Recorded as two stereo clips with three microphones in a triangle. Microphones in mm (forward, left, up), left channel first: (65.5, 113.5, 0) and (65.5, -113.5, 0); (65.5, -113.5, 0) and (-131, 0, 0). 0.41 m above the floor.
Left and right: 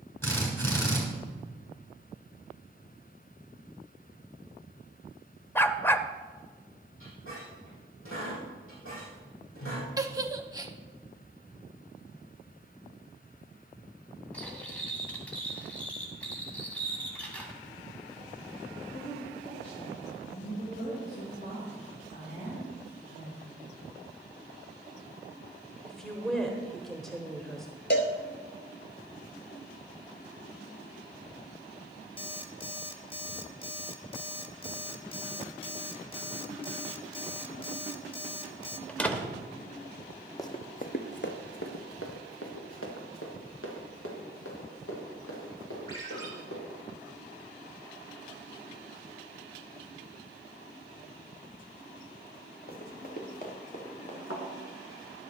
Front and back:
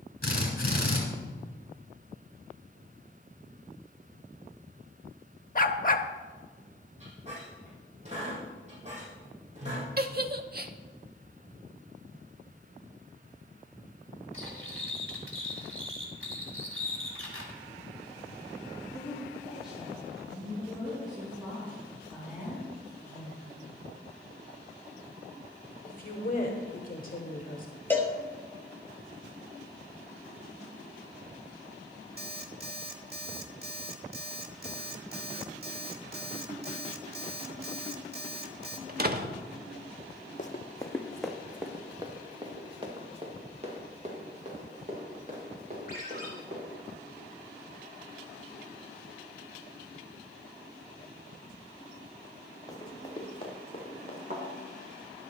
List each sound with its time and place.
0.2 s a drill: 10° left, 2.5 m
5.5 s a dog barking: 10° left, 0.5 m
7.0 s a squeak: 90° left, 5 m
10.0 s a giggle: 160° right, 0.6 m
14.3 s cutlery clinking: 175° left, 1.8 m
18.9 s a woman speaking: 65° left, 4.5 m
25.8 s a woman speaking: straight ahead, 1.2 m
27.9 s a cowbell: 50° left, 1.2 m
32.2 s an alarm clock: 145° left, 0.7 m
38.9 s a door slam: 170° left, 0.8 m
40.4 s running footsteps: 15° left, 0.9 m; by 46.7 s 100° left, 6 m
45.9 s a ringtone: 20° left, 4.5 m
52.7 s running footsteps: 45° left, 2 m; by 54.2 s 30° left, 3 m
54.3 s a thud: 95° left, 2.0 m